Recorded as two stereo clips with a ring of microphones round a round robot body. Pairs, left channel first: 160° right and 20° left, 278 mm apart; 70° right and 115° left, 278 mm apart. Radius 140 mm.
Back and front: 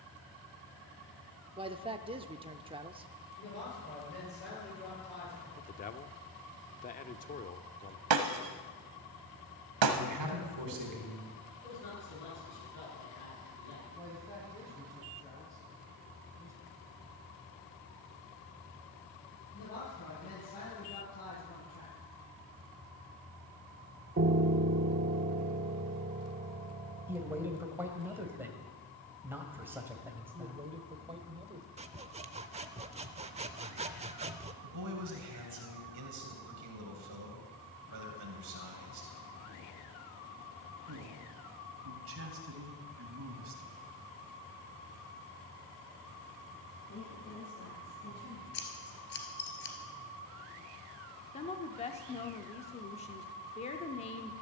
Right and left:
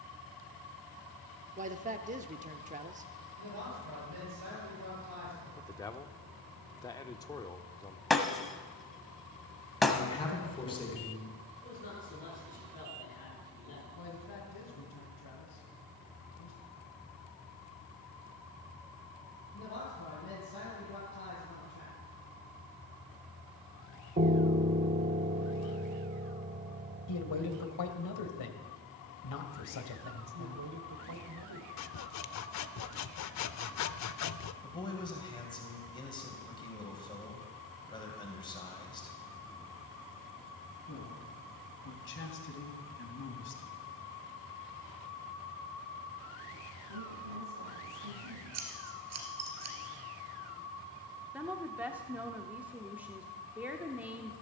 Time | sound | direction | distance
1.6 | a man speaking | 75° left | 0.8 m
3.4 | a man speaking | 150° left | 9.5 m
5.6 | a man speaking | 130° right | 0.9 m
8.1 | breaking glass | 25° left | 1.4 m
9.9 | a man speaking | 5° left | 4 m
11.6 | a man speaking | 130° right | 9 m
13.9 | a man speaking | 80° right | 3 m
19.5 | a man speaking | 115° right | 8.5 m
24.2 | a piano | 60° left | 0.6 m
27.1 | a man speaking | 60° right | 2.0 m
30.3 | a man speaking | 90° left | 1.6 m
31.8 | sawing | 45° right | 0.7 m
34.6 | a man speaking | 5° left | 3.5 m
40.9 | a man speaking | 20° right | 3 m
46.9 | a woman speaking | 150° left | 7 m
48.5 | scissors | 150° left | 2.5 m
51.3 | a woman speaking | 170° right | 1.1 m